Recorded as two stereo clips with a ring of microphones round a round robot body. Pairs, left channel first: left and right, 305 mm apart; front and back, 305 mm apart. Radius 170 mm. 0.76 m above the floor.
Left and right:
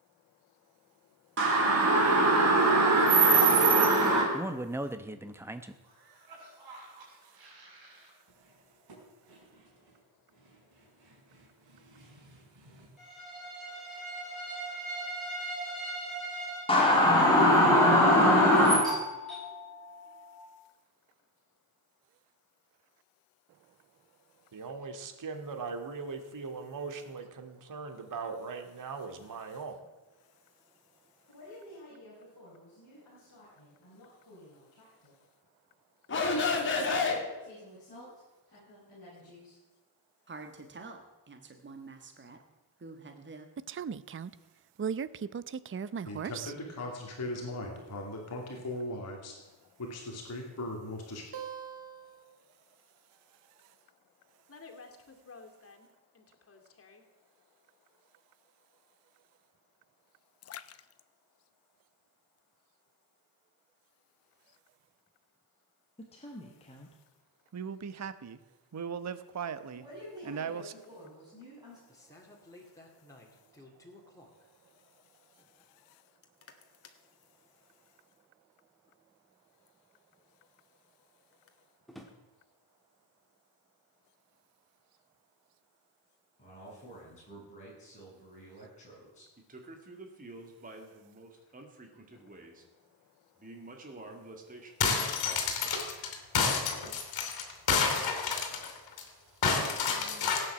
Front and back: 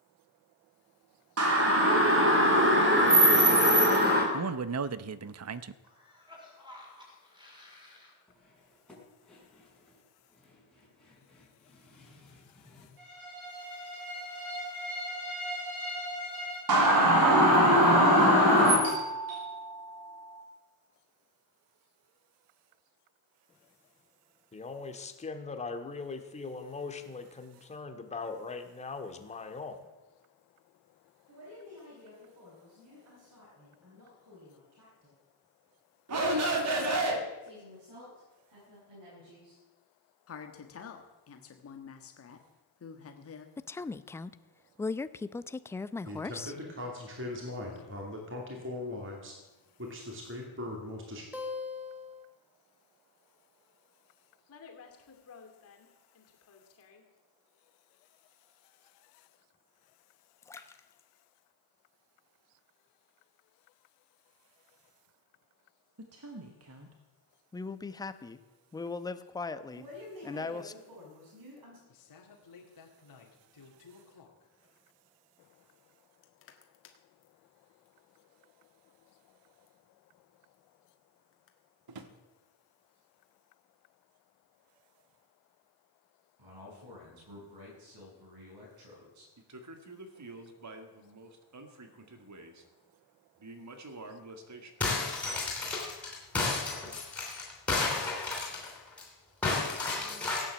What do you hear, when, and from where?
1.4 s a siren: 140° right, 2.5 m; by 4.2 s 120° right, 3.5 m
4.3 s a man speaking: 170° right, 0.7 m
5.8 s a cough: 105° right, 6 m
8.3 s cutlery clinking: 85° right, 5 m
13.0 s a violin: straight behind, 9 m
16.7 s a siren: 165° left, 2.5 m; by 18.7 s 175° left, 5.5 m
18.8 s a doorbell: straight behind, 5.5 m
24.5 s a man speaking: 70° right, 1.8 m
31.3 s a woman speaking: 135° left, 4 m
36.1 s a shout: 145° left, 2.5 m
37.4 s a woman speaking: 160° left, 10 m
40.3 s a woman speaking: 40° right, 1.4 m
43.6 s a woman speaking: 75° right, 0.5 m
46.0 s a man speaking: 130° left, 2.5 m
51.3 s a guitar: 95° right, 1.9 m
54.5 s a woman speaking: 45° left, 2.5 m
60.4 s a splash: 80° left, 0.7 m
66.0 s a woman speaking: 155° left, 1.4 m
67.5 s a man speaking: 75° right, 0.9 m
69.8 s a woman speaking: 170° right, 6 m
71.9 s a man speaking: 10° left, 2 m
76.2 s crushing: 50° left, 1.5 m
81.9 s a drawer: straight behind, 1.2 m
86.4 s a man speaking: 160° left, 7 m
89.4 s a man speaking: 155° right, 2.0 m
94.8 s breaking glass: 85° left, 3 m